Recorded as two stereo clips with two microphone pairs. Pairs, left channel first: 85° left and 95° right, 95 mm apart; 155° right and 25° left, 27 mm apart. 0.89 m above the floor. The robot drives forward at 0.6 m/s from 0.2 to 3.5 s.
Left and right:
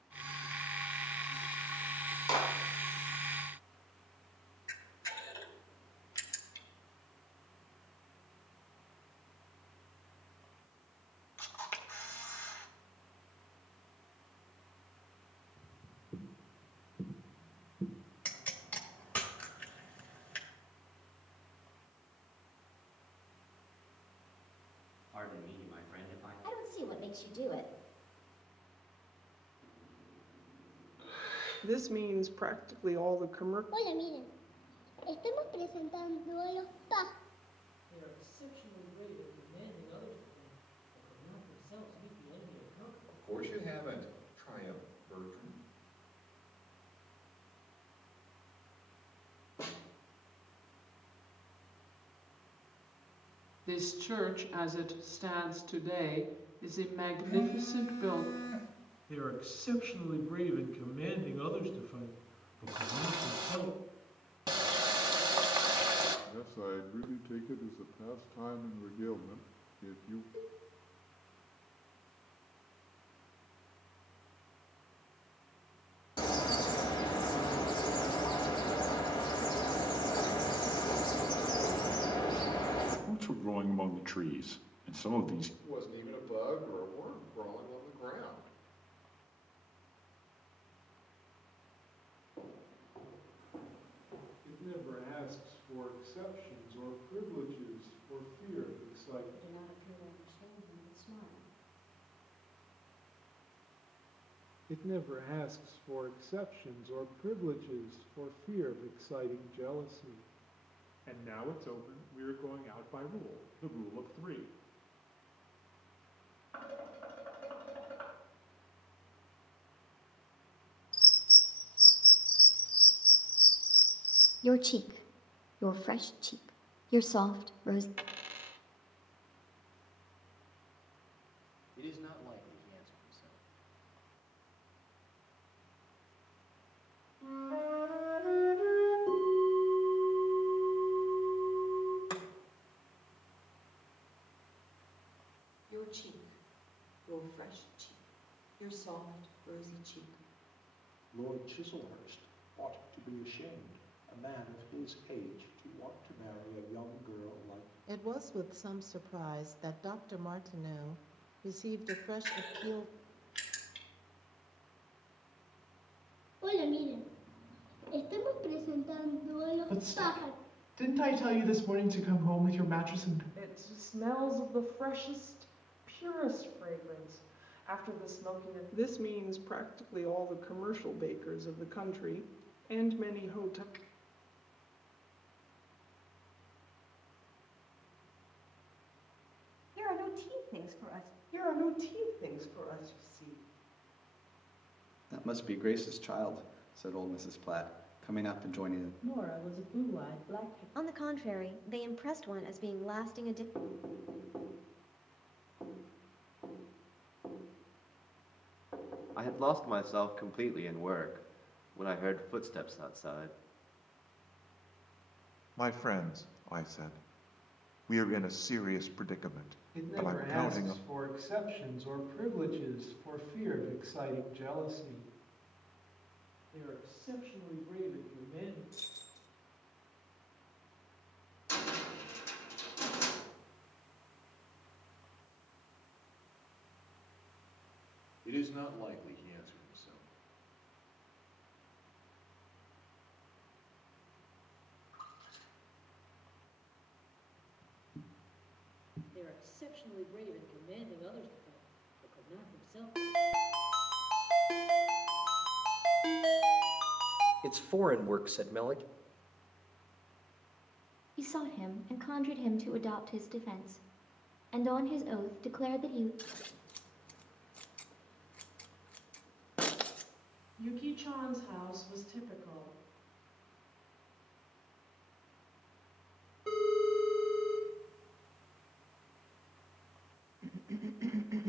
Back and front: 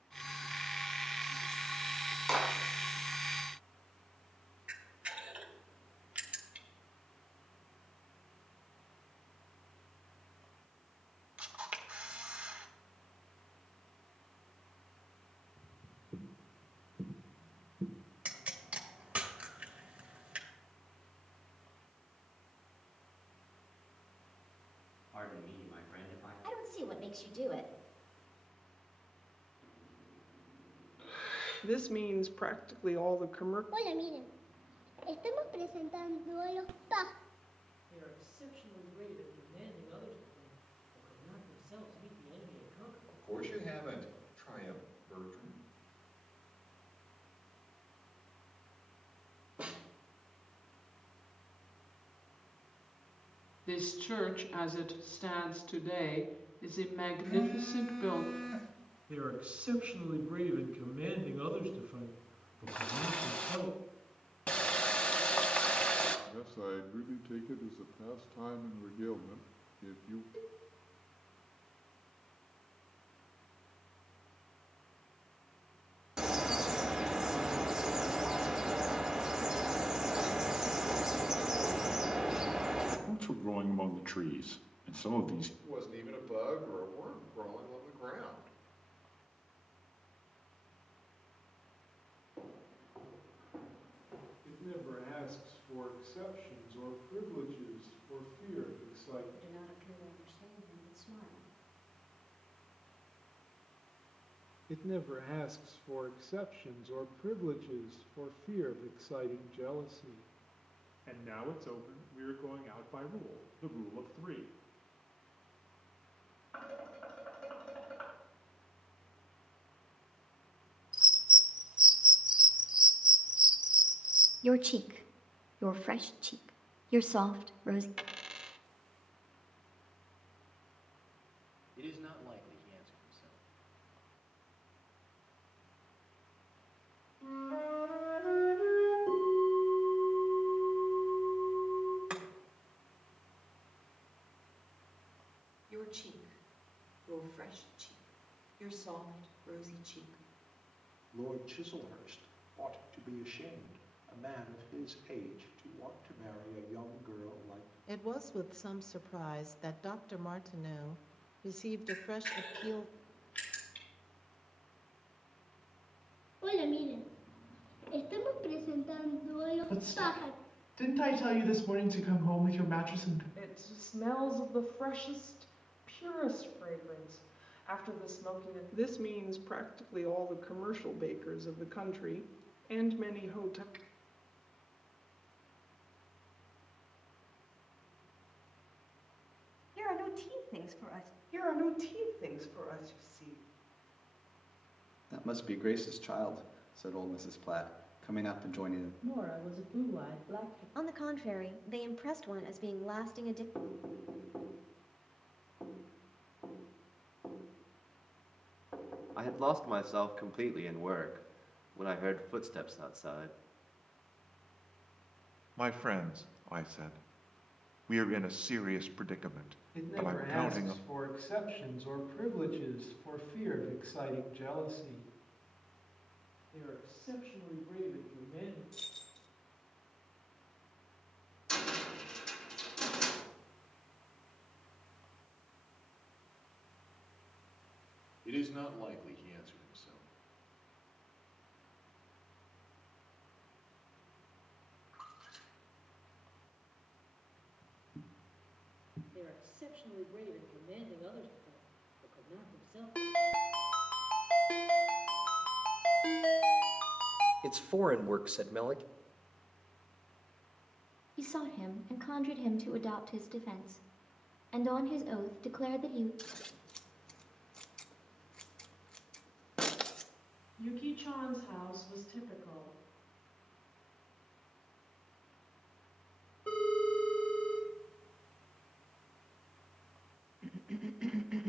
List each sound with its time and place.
2.3 s a clap: 125° left, 5.5 m; by 2.5 s 130° left, 5.5 m
4.7 s a camera shutter: 35° left, 1.6 m
11.4 s a camera shutter: 20° left, 1.2 m
15.6 s footsteps: 40° left, 1.4 m; by 18.0 s 10° left, 2.5 m
18.2 s a pop: 10° left, 1.5 m
25.1 s a man speaking: 175° right, 6 m
26.4 s a woman speaking: 125° left, 2 m
29.6 s breathing: 150° left, 6 m
31.6 s a woman speaking: 140° right, 0.6 m
33.7 s a child speaking: 50° left, 0.7 m
37.9 s a man speaking: 100° left, 5.5 m
43.1 s a man speaking: 150° left, 3.5 m
49.6 s a snare drum: 30° left, 2.5 m
53.7 s a woman speaking: 150° right, 1.6 m
57.2 s a phone buzzing: 130° left, 2 m
59.1 s a man speaking: 10° left, 3 m
62.7 s a running tap: 135° right, 1.0 m
66.3 s a man speaking: 140° left, 0.6 m
70.3 s a cowbell: 135° left, 3.5 m
76.2 s a bird: 75° left, 1.5 m
83.1 s a man speaking: 165° left, 1.0 m
85.6 s a man speaking: 85° left, 3 m
92.4 s footsteps: 85° left, 6.5 m
94.4 s a man speaking: 155° left, 6 m
99.3 s a woman speaking: 100° left, 5.5 m
104.7 s a man speaking: 45° right, 0.5 m
111.1 s a man speaking: 140° left, 0.8 m
116.5 s dishes clattering: 150° left, 5.5 m
120.9 s a bird: 70° left, 0.7 m
124.4 s a woman speaking: 50° left, 0.5 m
128.0 s a dropped coin: 30° right, 0.6 m
131.8 s a man speaking: 50° left, 1.9 m
137.2 s a flute: 165° left, 2.5 m
139.1 s a bell: 165° left, 5 m
142.1 s chopping: 60° left, 1.8 m
145.7 s a woman speaking: 80° left, 3 m
151.1 s a man speaking: 75° left, 2.0 m
157.9 s a woman speaking: 105° right, 0.5 m
161.9 s a camera shutter: straight behind, 4 m
166.4 s a child speaking: 145° right, 1.4 m
169.7 s a woman speaking: 170° right, 3 m
173.4 s a woman speaking: 155° right, 1.3 m
178.7 s a woman speaking: 135° left, 1.1 m
183.7 s a finger snap: 15° left, 3 m
189.8 s a woman speaking: 100° right, 0.9 m
191.3 s a woman speaking: 105° left, 3 m
195.1 s a man speaking: 165° left, 0.8 m
199.0 s a woman speaking: 15° left, 1.5 m
200.8 s a woman speaking: 165° left, 0.7 m
203.6 s knocking: 160° left, 2.5 m
209.2 s a man speaking: 25° left, 0.6 m
215.6 s a man speaking: 45° left, 0.5 m
219.7 s a man speaking: 170° right, 3 m
226.5 s a man speaking: 170° right, 1.9 m
228.7 s keys jangling: 135° left, 0.7 m
231.5 s a cupboard door: 145° left, 1.5 m
238.2 s a man speaking: 140° left, 2 m
244.9 s a splash: 85° left, 7 m
247.4 s footsteps: 100° left, 1.9 m; by 249.0 s 155° right, 1.4 m
249.1 s a man speaking: 5° left, 2.5 m
252.9 s a ringtone: straight behind, 1.1 m
257.4 s a man speaking: 20° right, 0.6 m
261.2 s a woman speaking: 160° left, 1.2 m
266.2 s scissors: 155° left, 0.5 m
270.6 s a woman speaking: 170° right, 5 m
276.5 s a phone ringing: 170° left, 2.5 m
280.4 s a cough: 45° right, 0.7 m